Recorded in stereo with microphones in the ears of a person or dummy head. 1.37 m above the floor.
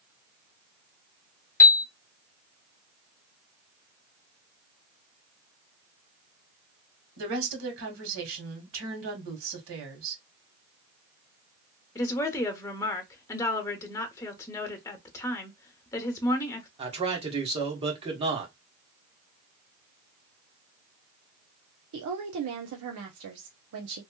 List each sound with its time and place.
1.6 s a piano: 20° left (ahead or behind), 0.6 m
7.2 s a woman speaking: 70° right (ahead or behind), 1.9 m
11.9 s a woman speaking: 20° left (ahead or behind), 0.8 m
16.8 s a man speaking: 30° right (ahead or behind), 1.1 m
21.9 s a woman speaking: 75° right (ahead or behind), 0.7 m